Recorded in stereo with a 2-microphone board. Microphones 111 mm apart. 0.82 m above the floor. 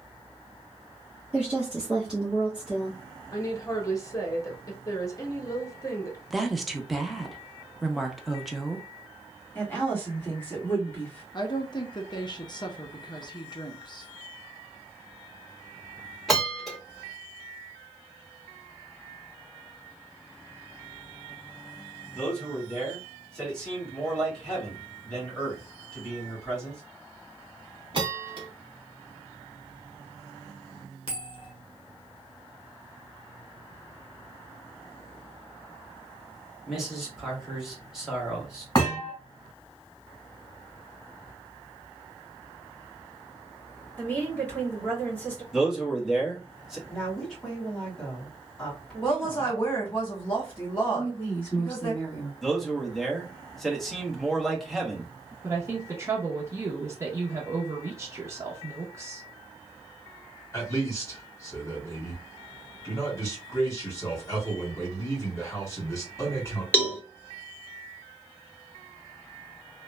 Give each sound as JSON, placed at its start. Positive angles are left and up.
{"t": 1.3, "sound": "a woman speaking", "side_deg": -5, "distance_m": 0.8}
{"t": 3.3, "sound": "a woman speaking", "side_deg": 30, "distance_m": 0.8}
{"t": 6.3, "sound": "a woman speaking", "side_deg": 0, "distance_m": 0.5}
{"t": 9.6, "sound": "a woman speaking", "side_deg": 15, "distance_m": 1.6}
{"t": 11.3, "sound": "a woman speaking", "side_deg": 40, "distance_m": 0.6}
{"t": 16.3, "sound": "a bell", "side_deg": 0, "distance_m": 1.7}
{"t": 22.1, "sound": "a man speaking", "side_deg": 5, "distance_m": 1.9}
{"t": 27.9, "sound": "a bell", "side_deg": -45, "distance_m": 1.1}
{"t": 31.1, "sound": "a bell", "side_deg": 45, "distance_m": 1.0}
{"t": 36.7, "sound": "a man speaking", "side_deg": -5, "distance_m": 1.4}
{"t": 38.8, "sound": "a thud", "side_deg": 35, "distance_m": 1.5}
{"t": 44.0, "sound": "a woman speaking", "side_deg": 15, "distance_m": 1.7}
{"t": 45.5, "sound": "a man speaking", "side_deg": -5, "distance_m": 1.1}
{"t": 46.9, "sound": "a woman speaking", "side_deg": 5, "distance_m": 2.0}
{"t": 49.0, "sound": "a woman speaking", "side_deg": 30, "distance_m": 0.9}
{"t": 50.9, "sound": "a woman speaking", "side_deg": 10, "distance_m": 1.3}
{"t": 52.4, "sound": "a man speaking", "side_deg": 0, "distance_m": 0.9}
{"t": 55.4, "sound": "a woman speaking", "side_deg": -25, "distance_m": 0.6}
{"t": 60.5, "sound": "a man speaking", "side_deg": 30, "distance_m": 2.0}
{"t": 66.7, "sound": "a cowbell", "side_deg": 15, "distance_m": 0.7}